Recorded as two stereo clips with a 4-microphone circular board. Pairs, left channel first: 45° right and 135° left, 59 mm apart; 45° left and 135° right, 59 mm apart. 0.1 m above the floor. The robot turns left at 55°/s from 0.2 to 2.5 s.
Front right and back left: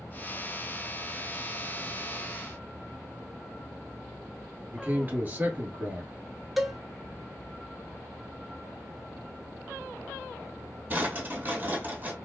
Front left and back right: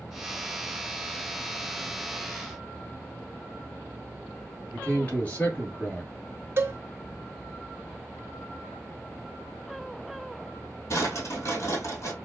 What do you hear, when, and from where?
4.7 s a man speaking: 95° left, 1.5 m
6.6 s a cowbell: 135° right, 0.7 m
10.9 s a drawer: 80° left, 1.5 m